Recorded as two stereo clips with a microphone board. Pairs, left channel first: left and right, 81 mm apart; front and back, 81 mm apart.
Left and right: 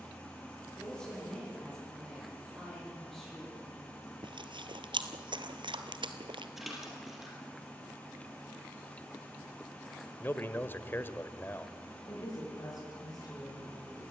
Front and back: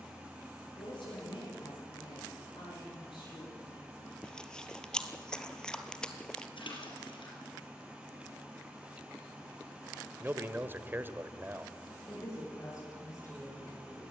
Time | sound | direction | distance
0.8 | a woman speaking | 10° left | 9.5 m
4.2 | chewing | 80° right | 1.2 m
6.6 | a splash | straight ahead | 5 m
10.2 | a man speaking | 135° left | 1.0 m
12.1 | a woman speaking | 50° left | 9 m